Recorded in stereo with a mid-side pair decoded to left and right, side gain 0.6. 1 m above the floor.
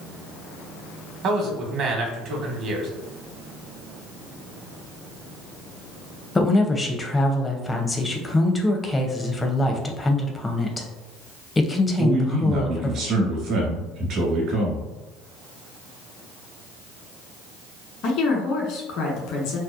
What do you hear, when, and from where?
1.2 s a man speaking: 55° right, 0.9 m
6.3 s a woman speaking: 20° left, 0.5 m
12.0 s a man speaking: 55° right, 1.2 m
18.0 s a woman speaking: 65° left, 1.0 m